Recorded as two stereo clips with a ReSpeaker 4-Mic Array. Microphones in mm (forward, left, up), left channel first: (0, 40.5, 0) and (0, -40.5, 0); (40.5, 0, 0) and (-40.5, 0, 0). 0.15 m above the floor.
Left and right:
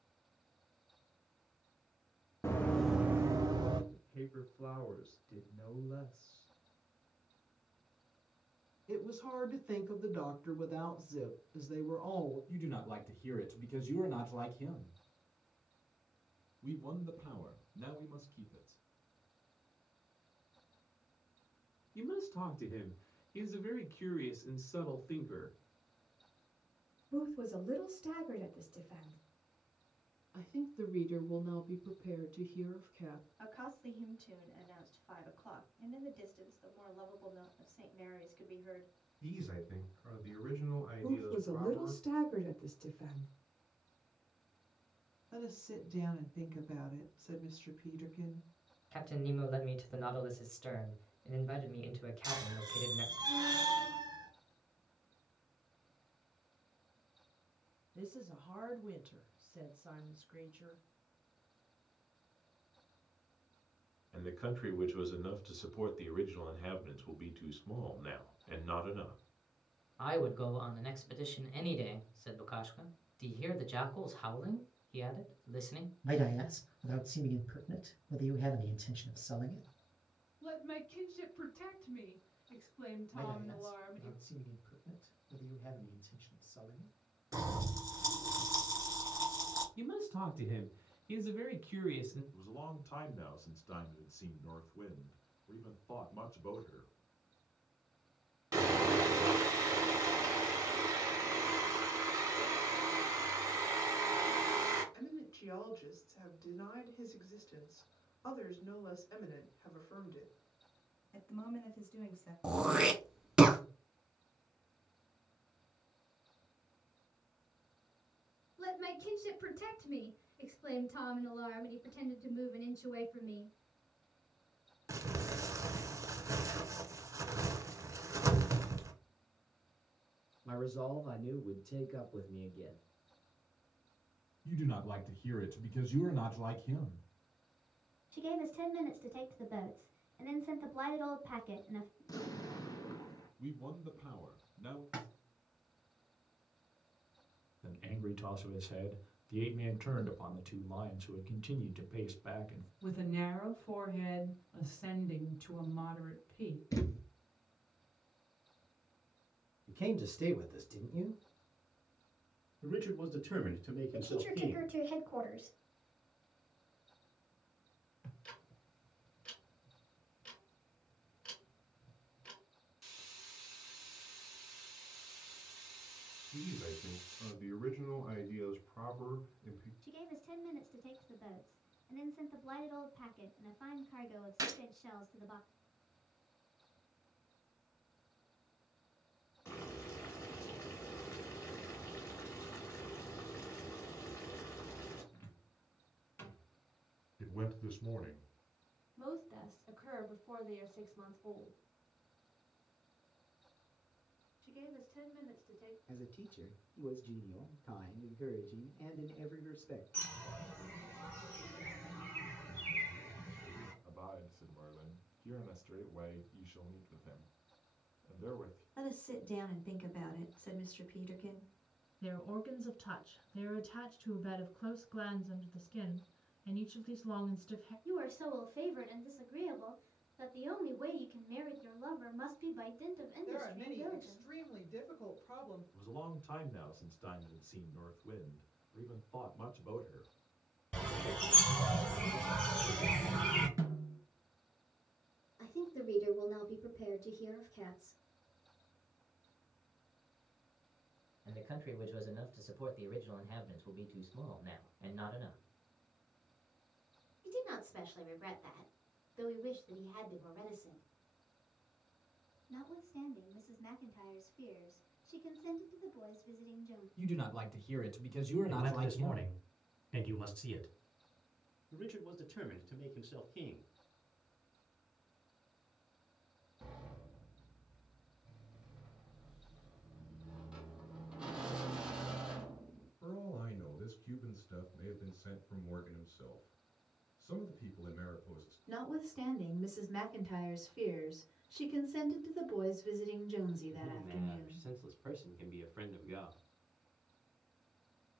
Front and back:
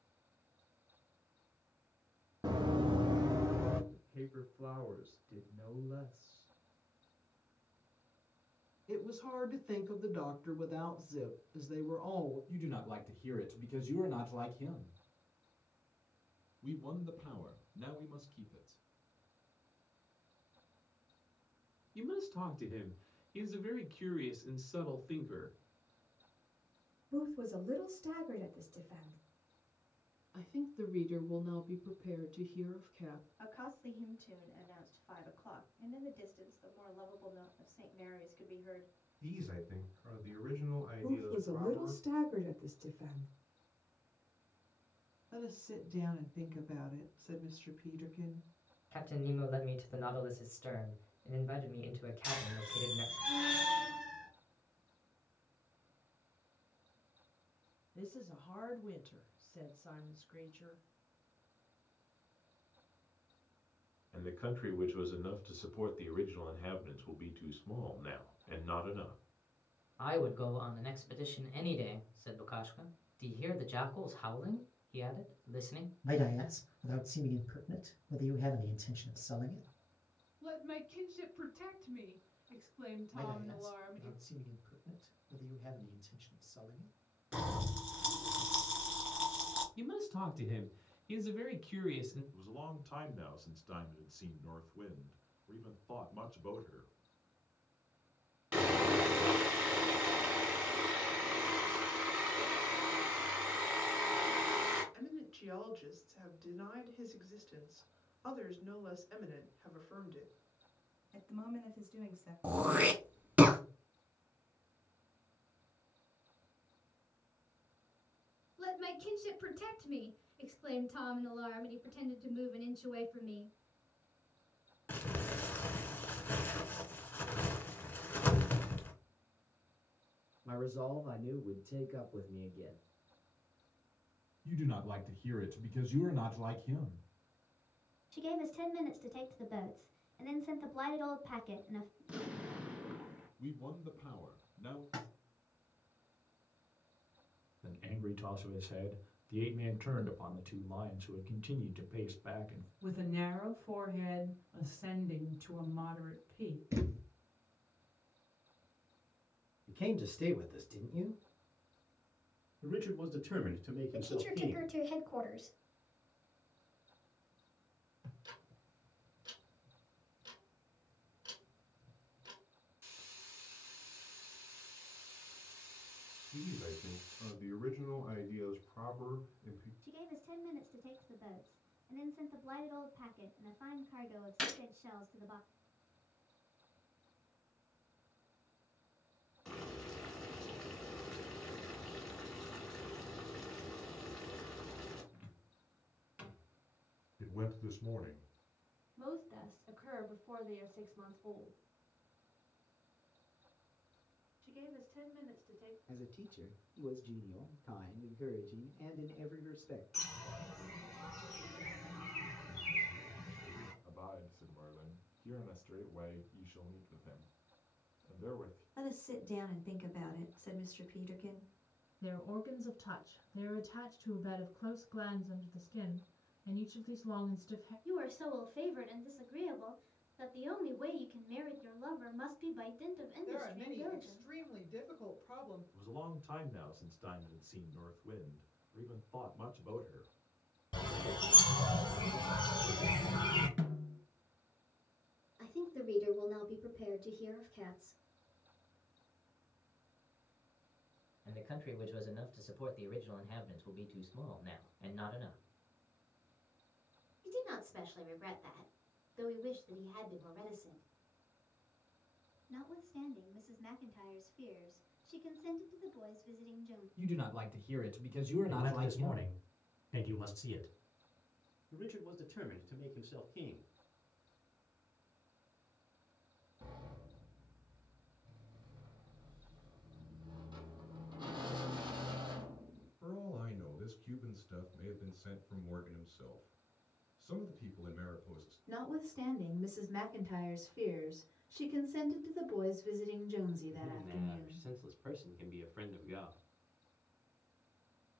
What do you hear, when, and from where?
2.4 s running footsteps: 150° left, 0.7 m; by 3.8 s 115° right, 0.9 m
3.9 s a woman speaking: 150° left, 1.3 m
8.9 s a woman speaking: 130° right, 1.1 m
12.5 s a man speaking: 50° left, 1.3 m
16.6 s a man speaking: 110° right, 1.6 m
21.9 s a man speaking: 95° left, 1.3 m
27.1 s a woman speaking: 160° right, 1.7 m
30.3 s a woman speaking: 125° right, 1.4 m
33.4 s a woman speaking: 25° left, 1.6 m
39.2 s a man speaking: 175° right, 2.5 m
41.0 s a woman speaking: 165° left, 1.5 m
45.3 s a woman speaking: 140° right, 1.5 m
48.9 s a man speaking: 20° left, 1.3 m
52.2 s a squeak: 105° right, 1.1 m
58.0 s a woman speaking: 45° right, 1.0 m
64.1 s a man speaking: 5° left, 1.0 m
70.0 s a man speaking: 20° left, 1.2 m
76.0 s a man speaking: 30° left, 1.7 m
80.4 s a woman speaking: 130° left, 1.6 m
83.1 s a man speaking: 85° left, 1.1 m
87.3 s a pop: 115° right, 1.9 m
89.8 s a man speaking: 95° right, 1.1 m
92.3 s a man speaking: 85° left, 1.3 m
98.5 s sawing: 125° right, 1.9 m
104.9 s a woman speaking: 90° left, 1.6 m
111.1 s a woman speaking: 125° left, 1.1 m
112.4 s throat clearing: 150° right, 0.6 m
118.6 s a woman speaking: 85° left, 2 m
124.9 s crumpling: 60° right, 0.5 m
130.4 s a man speaking: 165° left, 1.5 m
134.4 s a man speaking: 135° left, 1.6 m
138.1 s a woman speaking: 95° right, 1.3 m
142.0 s an explosion: 110° left, 0.7 m
143.4 s a man speaking: 40° right, 1.4 m
144.9 s a splash: 165° right, 2 m
147.6 s a man speaking: 160° right, 1.0 m
152.8 s a woman speaking: 150° left, 1.7 m
156.7 s a thud: 130° left, 0.7 m
159.7 s a man speaking: 130° right, 1.4 m
162.6 s a man speaking: 150° right, 1.7 m
163.9 s a woman speaking: 90° right, 1.1 m
168.0 s ticking: 165° left, 1.4 m
172.8 s frying: 175° right, 1.6 m
176.3 s a man speaking: 20° left, 1.2 m
179.8 s a woman speaking: 170° left, 1.2 m
184.4 s a gunshot: 85° right, 0.8 m
189.4 s boiling: 80° left, 1.5 m
195.1 s a cupboard door: 125° left, 0.9 m
197.2 s a man speaking: 25° left, 1.4 m
199.0 s a woman speaking: 160° right, 1.1 m
204.4 s a woman speaking: 150° right, 1.8 m
205.9 s a man speaking: 50° left, 1.3 m
209.9 s a bird: 90° left, 1.6 m
213.8 s a man speaking: 10° right, 1.4 m
218.8 s a woman speaking: 40° left, 1.2 m
222.0 s a woman speaking: 15° left, 1.5 m
227.8 s a woman speaking: 125° right, 1.8 m
233.3 s a woman speaking: 70° left, 1.4 m
235.7 s a man speaking: 135° left, 1.5 m
240.7 s a bird: 15° left, 1.1 m
243.6 s a snare drum: 120° right, 2.5 m
245.4 s a woman speaking: 105° left, 1.8 m
251.2 s a man speaking: 70° right, 1.1 m
257.2 s a woman speaking: 145° right, 1.9 m
262.5 s a woman speaking: 85° left, 1.8 m
267.0 s a man speaking: 170° left, 1.1 m
268.5 s a man speaking: 20° left, 1.3 m
271.7 s a man speaking: 15° left, 1.3 m
276.6 s a sliding door: 170° right, 0.9 m
283.0 s a man speaking: 90° left, 2 m
288.7 s a woman speaking: 175° right, 2 m
293.7 s a man speaking: 135° right, 1.1 m